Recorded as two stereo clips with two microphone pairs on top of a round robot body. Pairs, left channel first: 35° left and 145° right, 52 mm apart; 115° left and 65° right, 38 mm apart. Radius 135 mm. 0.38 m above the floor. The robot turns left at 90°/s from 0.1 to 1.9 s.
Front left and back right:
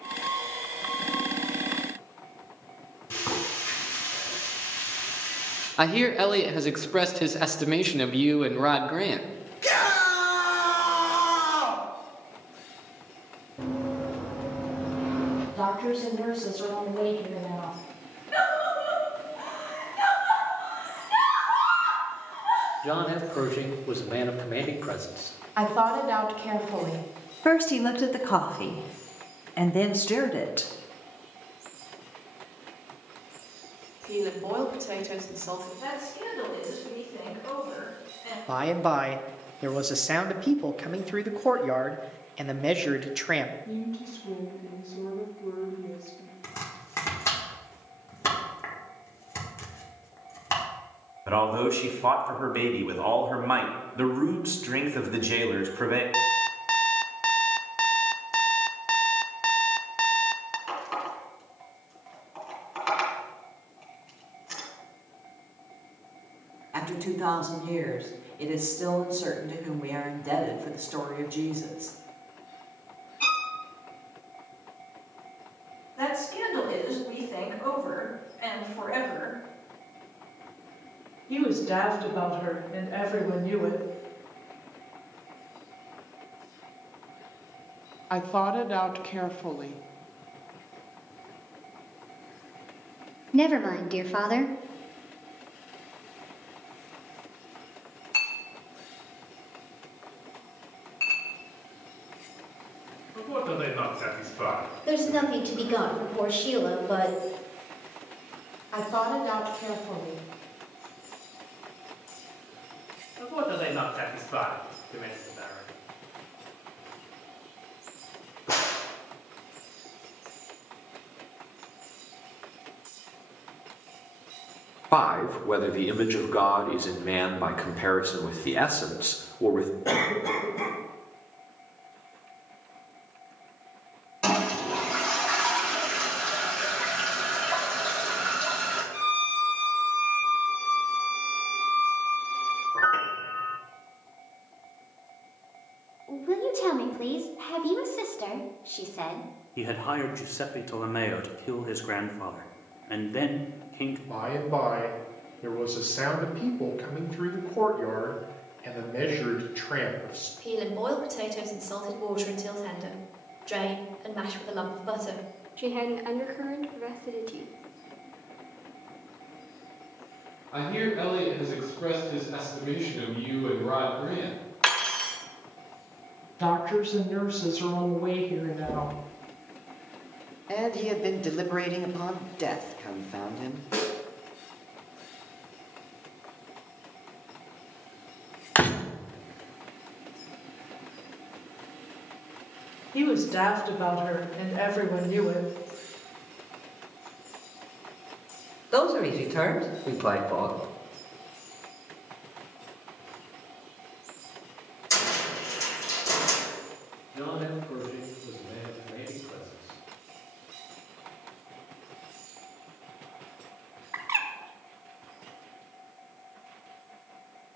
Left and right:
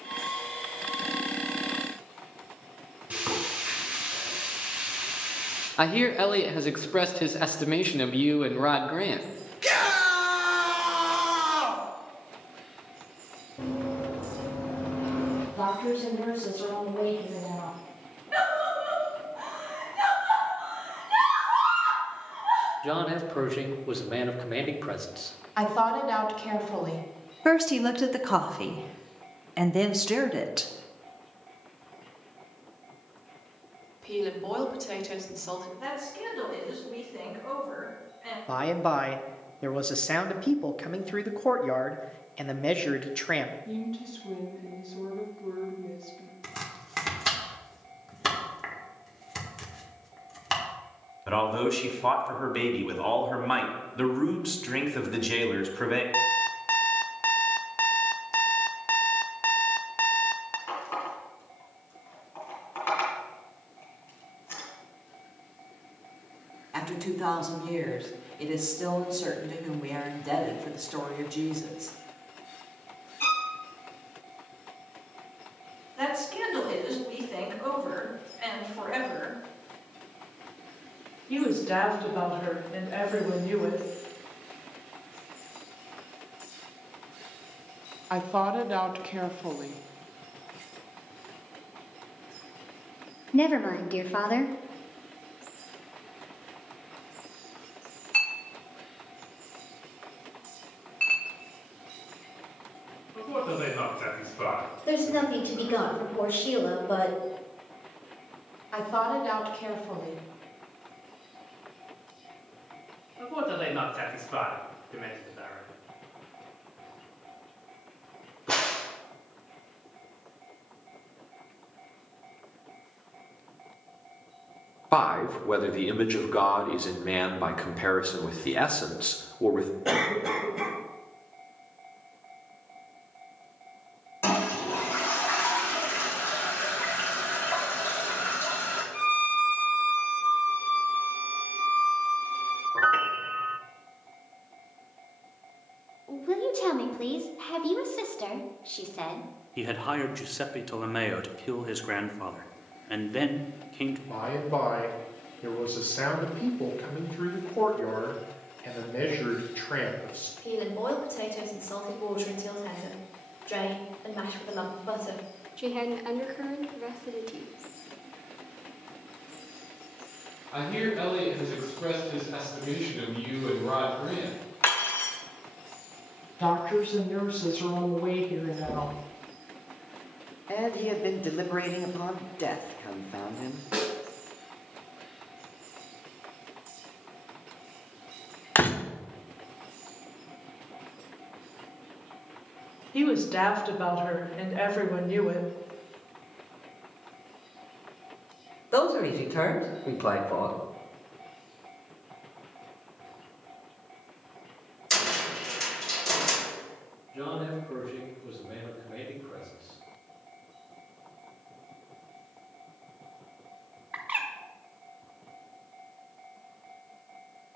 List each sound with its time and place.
3.1 s frying: 5° right, 3 m
5.8 s a man speaking: 130° left, 0.9 m
9.6 s a scream: 15° left, 2 m
13.6 s running footsteps: 95° left, 4.5 m
15.6 s a woman speaking: 120° left, 3.5 m
18.3 s a scream: 10° right, 2 m
22.8 s a man speaking: 30° left, 1.4 m
25.6 s a woman speaking: 170° right, 1.8 m
27.4 s a woman speaking: straight ahead, 0.8 m
34.0 s a woman speaking: 155° right, 1.7 m
35.8 s a woman speaking: 15° left, 4 m
38.5 s a man speaking: 170° left, 0.9 m
43.6 s a woman speaking: 35° left, 4 m
46.4 s chopping: 30° left, 1.8 m
51.3 s a man speaking: 160° right, 1.7 m
56.1 s an alarm clock: 110° left, 0.8 m
60.7 s a running tap: 130° left, 3 m
66.7 s a woman speaking: 155° right, 2.0 m
73.2 s a violin: 95° left, 3.5 m
76.0 s a woman speaking: 10° left, 4.5 m
81.3 s a woman speaking: 50° left, 4.5 m
88.1 s a woman speaking: 35° right, 0.9 m
93.3 s a woman speaking: 115° left, 1.0 m
98.1 s a clink: 55° left, 2 m
103.1 s a man speaking: 75° left, 4.5 m
104.9 s a woman speaking: 95° left, 2.5 m
108.7 s a woman speaking: 55° left, 3 m
113.2 s a man speaking: 50° left, 4.5 m
118.5 s a crack: 45° left, 1.8 m
124.9 s a man speaking: 75° left, 1.4 m
129.8 s a cough: 15° left, 2.5 m
134.2 s a toilet flushing: 110° left, 2 m
138.9 s a violin: 90° left, 4.5 m
142.8 s a piano: 5° right, 0.6 m
146.1 s a woman speaking: 70° left, 1.5 m
149.6 s a man speaking: 20° left, 1.0 m
154.1 s a man speaking: 90° left, 2.5 m
160.4 s a woman speaking: 125° left, 2.5 m
165.6 s a woman speaking: 120° right, 1.3 m
170.5 s a man speaking: 45° left, 3.5 m
174.6 s cutlery clinking: 115° left, 1.2 m
176.4 s a woman speaking: 70° left, 4 m
178.6 s knocking: 30° left, 3 m
180.5 s a man speaking: 110° left, 1.2 m
183.7 s a snare drum: 5° right, 2 m
188.6 s a door slam: 95° left, 0.7 m
192.9 s a woman speaking: 55° left, 1.9 m
198.7 s a man speaking: 105° left, 1.9 m
204.9 s a cupboard door: 35° left, 3 m
207.1 s a man speaking: 35° left, 5 m
213.9 s a bird: 115° right, 0.9 m